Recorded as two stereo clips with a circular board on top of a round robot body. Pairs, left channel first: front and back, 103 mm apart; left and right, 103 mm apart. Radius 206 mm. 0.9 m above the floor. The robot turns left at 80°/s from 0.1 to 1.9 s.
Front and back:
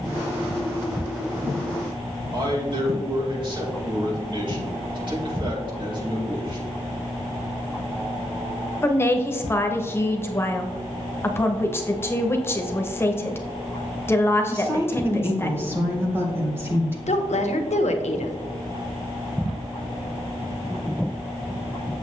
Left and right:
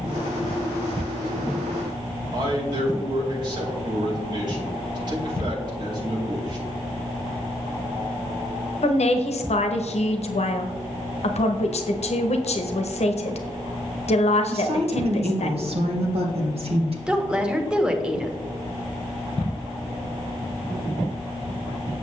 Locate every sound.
2.3 s a man speaking: 135° right, 3 m
8.8 s a woman speaking: 70° left, 0.8 m
14.5 s a woman speaking: 110° right, 2 m
17.1 s a woman speaking: 10° right, 1.1 m